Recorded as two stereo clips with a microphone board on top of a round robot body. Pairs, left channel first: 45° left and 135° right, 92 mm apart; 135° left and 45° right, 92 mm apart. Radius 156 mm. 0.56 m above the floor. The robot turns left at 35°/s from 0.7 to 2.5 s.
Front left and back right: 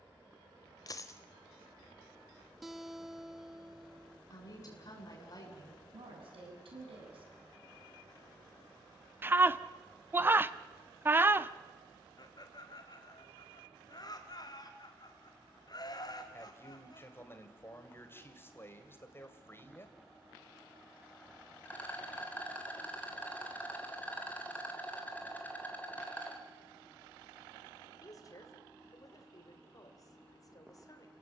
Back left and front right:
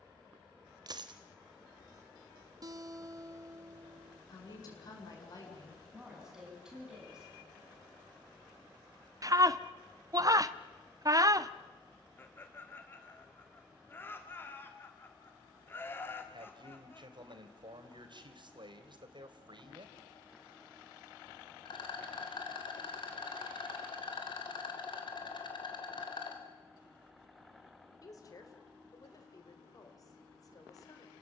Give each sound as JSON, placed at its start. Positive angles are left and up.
{"t": 0.9, "sound": "a dropped coin", "azimuth_deg": -5, "distance_m": 0.8}
{"t": 2.6, "sound": "a guitar", "azimuth_deg": -45, "distance_m": 1.6}
{"t": 4.3, "sound": "a woman speaking", "azimuth_deg": 90, "distance_m": 7.5}
{"t": 5.9, "sound": "a woman speaking", "azimuth_deg": -125, "distance_m": 7.5}
{"t": 9.2, "sound": "a scream", "azimuth_deg": -75, "distance_m": 1.2}
{"t": 12.2, "sound": "laughter", "azimuth_deg": 75, "distance_m": 2.0}
{"t": 16.3, "sound": "a man speaking", "azimuth_deg": -20, "distance_m": 3.0}
{"t": 21.6, "sound": "a rattle", "azimuth_deg": 115, "distance_m": 3.5}
{"t": 28.0, "sound": "a woman speaking", "azimuth_deg": 90, "distance_m": 3.0}